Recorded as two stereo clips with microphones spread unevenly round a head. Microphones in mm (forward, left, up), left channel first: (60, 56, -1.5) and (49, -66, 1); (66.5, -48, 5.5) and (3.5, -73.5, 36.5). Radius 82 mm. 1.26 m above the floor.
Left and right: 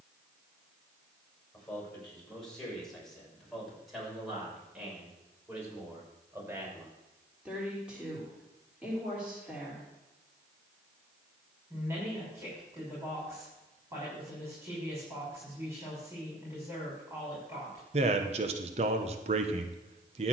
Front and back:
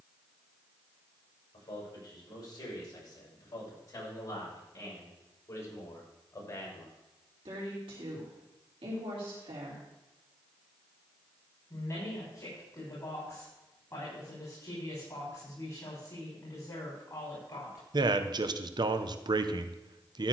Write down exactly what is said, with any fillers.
fault which is most serious, I said. The fault of telling a lie, and, what is more, a bad one. thirty-two. A horse fair. Many have kicked through the box, but it was a mischievous fox, as we shall see, and deserved all it got. And just as dawn was breaking,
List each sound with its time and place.
1.5 s a man speaking: 5° left, 7 m; by 6.9 s 25° right, 6 m
7.5 s a woman speaking: straight behind, 3.5 m
11.7 s a woman speaking: 25° right, 5.5 m
17.9 s a man speaking: 135° right, 1.0 m